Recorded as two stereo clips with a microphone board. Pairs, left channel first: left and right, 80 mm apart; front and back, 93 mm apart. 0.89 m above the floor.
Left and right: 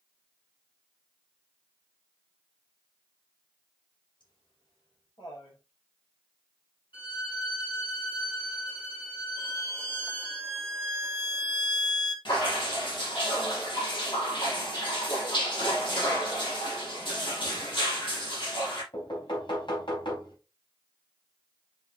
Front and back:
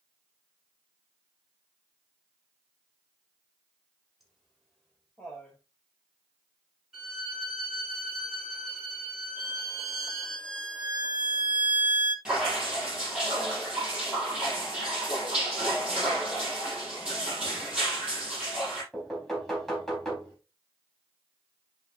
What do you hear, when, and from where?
4.2 s laughter: 90° left, 4.5 m; by 5.6 s 80° left, 5 m
6.9 s a violin: 95° left, 6.5 m
9.4 s a violin: 25° right, 1.9 m
12.2 s dripping: 100° left, 7 m
18.9 s knocking: 85° left, 4 m